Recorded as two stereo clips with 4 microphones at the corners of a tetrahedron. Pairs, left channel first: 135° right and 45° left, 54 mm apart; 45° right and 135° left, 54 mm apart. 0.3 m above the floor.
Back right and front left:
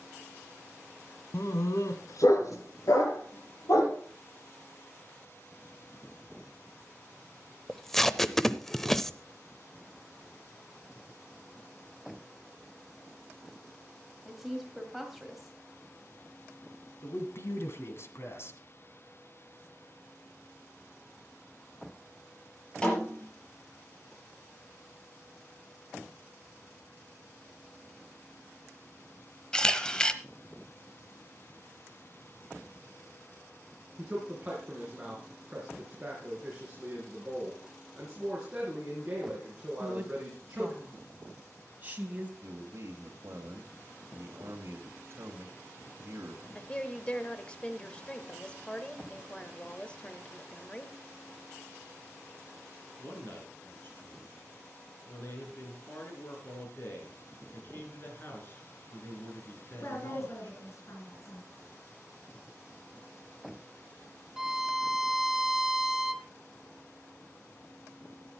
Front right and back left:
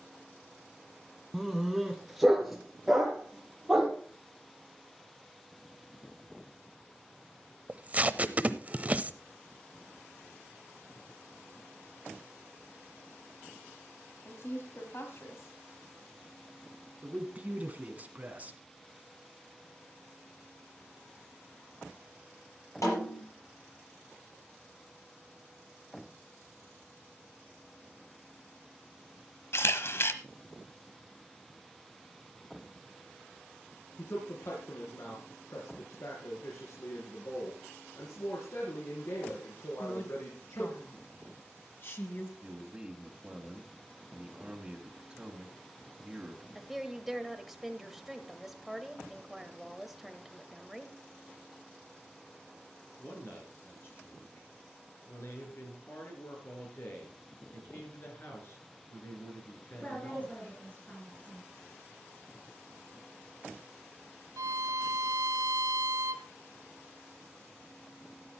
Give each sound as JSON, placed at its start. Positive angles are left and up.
{"t": 1.3, "sound": "a dog barking", "azimuth_deg": -135, "distance_m": 1.0}
{"t": 7.7, "sound": "tape being pulled", "azimuth_deg": 150, "distance_m": 0.7}
{"t": 14.2, "sound": "a woman speaking", "azimuth_deg": -40, "distance_m": 2.5}
{"t": 17.0, "sound": "a man speaking", "azimuth_deg": -165, "distance_m": 2.0}
{"t": 22.8, "sound": "a snare drum", "azimuth_deg": -60, "distance_m": 5.5}
{"t": 29.5, "sound": "a camera shutter", "azimuth_deg": -60, "distance_m": 1.0}
{"t": 34.0, "sound": "a man speaking", "azimuth_deg": -25, "distance_m": 4.0}
{"t": 39.8, "sound": "a woman speaking", "azimuth_deg": -10, "distance_m": 2.5}
{"t": 42.4, "sound": "a man speaking", "azimuth_deg": 70, "distance_m": 1.4}
{"t": 46.5, "sound": "a woman speaking", "azimuth_deg": -145, "distance_m": 1.3}
{"t": 53.0, "sound": "a man speaking", "azimuth_deg": -85, "distance_m": 5.0}
{"t": 59.8, "sound": "a woman speaking", "azimuth_deg": -105, "distance_m": 4.0}
{"t": 64.4, "sound": "a violin", "azimuth_deg": 130, "distance_m": 0.8}